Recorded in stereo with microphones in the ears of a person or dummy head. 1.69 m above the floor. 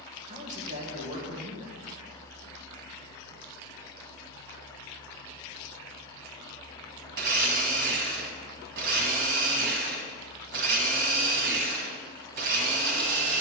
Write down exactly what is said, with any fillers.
How is it that the work for you?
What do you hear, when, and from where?
0.3 s a man speaking: 25° right (ahead or behind), 1.3 m
7.1 s a blender: 55° right (ahead or behind), 1.2 m